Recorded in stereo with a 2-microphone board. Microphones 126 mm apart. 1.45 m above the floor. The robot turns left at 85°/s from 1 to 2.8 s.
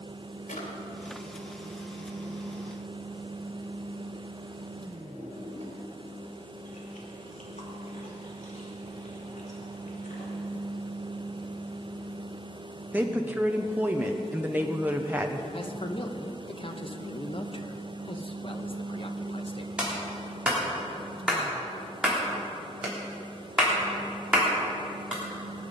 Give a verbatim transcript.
They procured employment in the neighborhood of Hatton. As for Millie, the Countess really loved her, as well as the preoccupied state.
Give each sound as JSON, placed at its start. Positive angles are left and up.
{"t": 0.5, "sound": "a drawer", "side_deg": 75, "distance_m": 3.0}
{"t": 6.7, "sound": "chewing", "side_deg": 75, "distance_m": 2.5}
{"t": 12.9, "sound": "a woman speaking", "side_deg": -15, "distance_m": 0.8}
{"t": 15.5, "sound": "a man speaking", "side_deg": 45, "distance_m": 1.1}
{"t": 19.8, "sound": "a clap", "side_deg": -5, "distance_m": 3.5}